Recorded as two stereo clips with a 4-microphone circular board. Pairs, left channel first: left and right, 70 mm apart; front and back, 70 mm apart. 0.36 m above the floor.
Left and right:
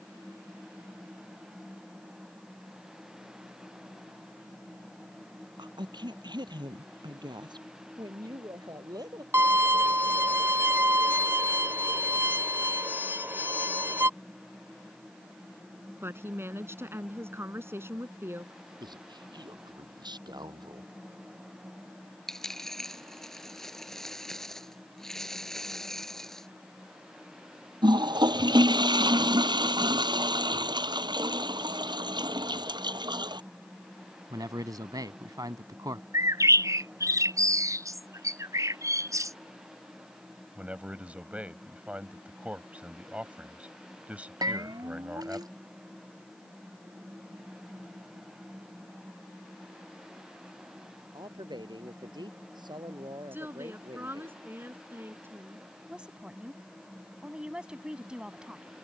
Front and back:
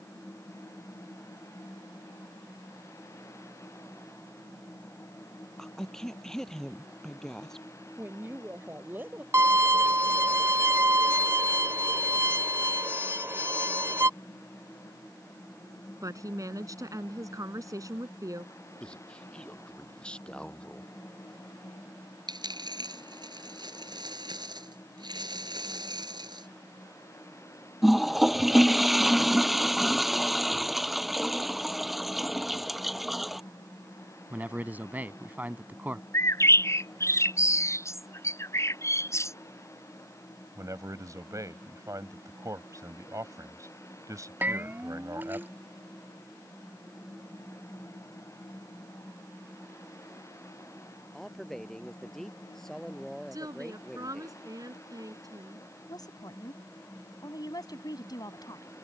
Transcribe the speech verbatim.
I can't hit him, I guess. When you were a little... But he managed to end his conversation with Theo. You scoundrel. Whenever it is obeyed, we find that the cork... Whenever it is obeyed, we find that the corpse and the offerings disappear during our absence. All-pervading is the deep, sullen roar of a great wind. Sylvia, promise and thank you. We'll support you. Only you must agree to do all the talking.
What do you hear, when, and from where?
5.6 s a woman speaking: 85° right
8.0 s a woman speaking: 120° right
9.3 s a violin: 140° right
16.0 s a woman speaking: 145° right
18.8 s a man speaking: 75° right
22.3 s a dropped coin: 175° left
27.8 s a toilet flushing: 95° right
34.3 s a man speaking: 115° right
36.1 s a bird: 50° right
40.5 s a man speaking: 160° right
44.4 s a bell: 115° right
51.1 s a man speaking: 85° right
53.3 s a woman speaking: 150° right
55.9 s a woman speaking: 15° right